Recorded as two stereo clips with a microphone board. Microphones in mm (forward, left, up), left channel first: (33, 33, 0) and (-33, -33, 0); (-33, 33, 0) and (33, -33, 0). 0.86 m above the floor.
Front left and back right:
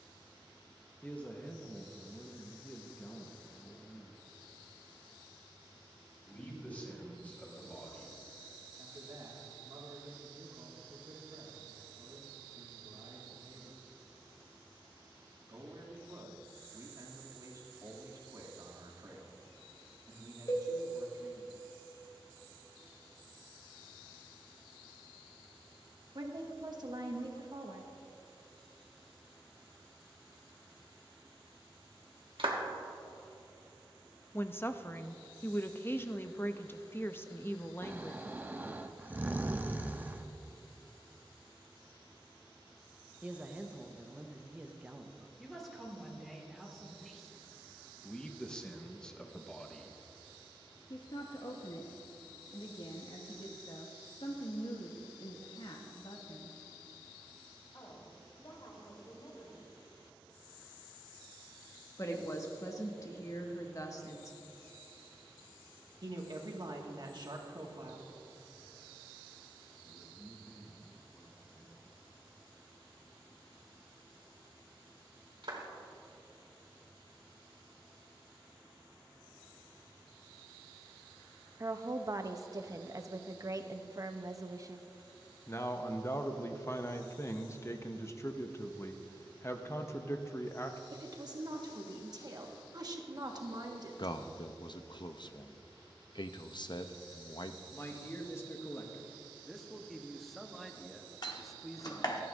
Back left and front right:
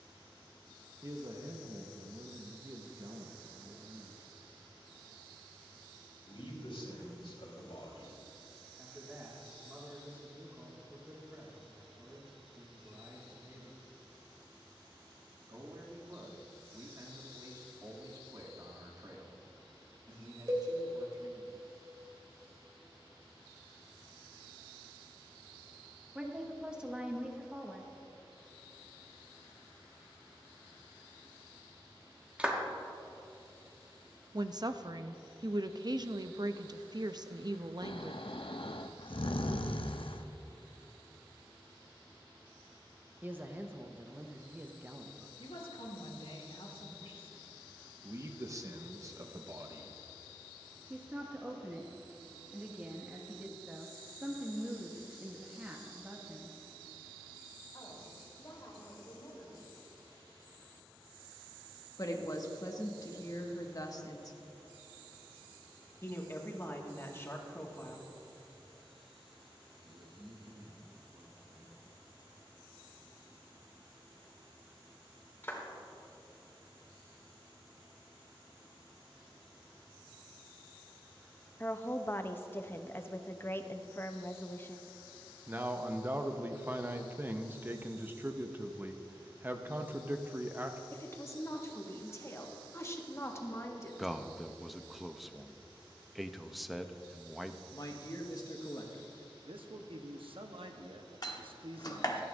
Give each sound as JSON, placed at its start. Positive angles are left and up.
{"t": 1.0, "sound": "a man speaking", "azimuth_deg": -25, "distance_m": 1.0}
{"t": 6.3, "sound": "a man speaking", "azimuth_deg": 120, "distance_m": 4.0}
{"t": 8.8, "sound": "a man speaking", "azimuth_deg": -110, "distance_m": 1.9}
{"t": 15.5, "sound": "a man speaking", "azimuth_deg": -90, "distance_m": 2.0}
{"t": 20.5, "sound": "a cowbell", "azimuth_deg": 5, "distance_m": 2.5}
{"t": 26.1, "sound": "a woman speaking", "azimuth_deg": -125, "distance_m": 1.3}
{"t": 32.4, "sound": "a clap", "azimuth_deg": -125, "distance_m": 1.5}
{"t": 34.3, "sound": "a woman speaking", "azimuth_deg": -15, "distance_m": 0.6}
{"t": 37.8, "sound": "snoring", "azimuth_deg": 155, "distance_m": 0.6}
{"t": 43.2, "sound": "a man speaking", "azimuth_deg": -85, "distance_m": 0.8}
{"t": 45.4, "sound": "a woman speaking", "azimuth_deg": 135, "distance_m": 2.0}
{"t": 48.0, "sound": "a man speaking", "azimuth_deg": -30, "distance_m": 1.0}
{"t": 50.9, "sound": "a woman speaking", "azimuth_deg": 25, "distance_m": 1.1}
{"t": 57.7, "sound": "a woman speaking", "azimuth_deg": 85, "distance_m": 3.5}
{"t": 62.0, "sound": "a woman speaking", "azimuth_deg": 95, "distance_m": 1.5}
{"t": 66.0, "sound": "a man speaking", "azimuth_deg": -165, "distance_m": 1.7}
{"t": 69.8, "sound": "a man speaking", "azimuth_deg": -15, "distance_m": 2.0}
{"t": 75.4, "sound": "a clap", "azimuth_deg": -160, "distance_m": 2.5}
{"t": 81.6, "sound": "a woman speaking", "azimuth_deg": -170, "distance_m": 0.7}
{"t": 85.5, "sound": "a man speaking", "azimuth_deg": 10, "distance_m": 0.8}
{"t": 90.9, "sound": "a woman speaking", "azimuth_deg": -170, "distance_m": 1.4}
{"t": 94.0, "sound": "a man speaking", "azimuth_deg": 45, "distance_m": 0.6}
{"t": 97.7, "sound": "a man speaking", "azimuth_deg": 100, "distance_m": 1.4}
{"t": 99.4, "sound": "a man speaking", "azimuth_deg": -45, "distance_m": 1.0}
{"t": 101.2, "sound": "a door slam", "azimuth_deg": 90, "distance_m": 1.2}